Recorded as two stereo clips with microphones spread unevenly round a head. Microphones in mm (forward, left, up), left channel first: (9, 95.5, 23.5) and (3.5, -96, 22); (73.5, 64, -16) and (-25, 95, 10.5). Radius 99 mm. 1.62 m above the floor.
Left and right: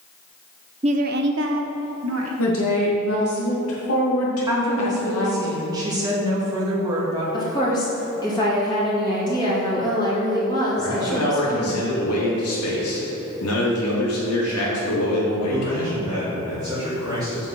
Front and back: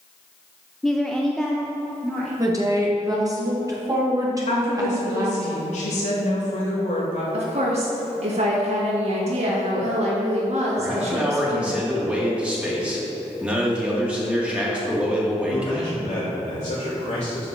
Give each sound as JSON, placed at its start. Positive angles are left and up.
{"t": 0.8, "sound": "a woman speaking", "azimuth_deg": -130, "distance_m": 0.5}
{"t": 2.4, "sound": "a woman speaking", "azimuth_deg": 105, "distance_m": 2.5}
{"t": 4.5, "sound": "a woman speaking", "azimuth_deg": -20, "distance_m": 2.5}
{"t": 7.3, "sound": "a woman speaking", "azimuth_deg": 160, "distance_m": 2.5}
{"t": 10.8, "sound": "a man speaking", "azimuth_deg": 85, "distance_m": 3.0}
{"t": 15.5, "sound": "a man speaking", "azimuth_deg": -20, "distance_m": 3.0}